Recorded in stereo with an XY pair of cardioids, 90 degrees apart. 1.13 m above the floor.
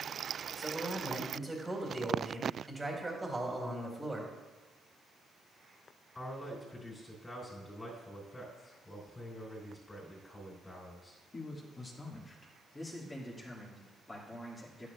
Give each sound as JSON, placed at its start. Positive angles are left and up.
{"t": 0.6, "sound": "a man speaking", "azimuth_deg": -15, "distance_m": 2.0}
{"t": 6.2, "sound": "a man speaking", "azimuth_deg": 25, "distance_m": 3.0}
{"t": 11.3, "sound": "a man speaking", "azimuth_deg": 35, "distance_m": 1.6}
{"t": 12.7, "sound": "a man speaking", "azimuth_deg": 20, "distance_m": 1.8}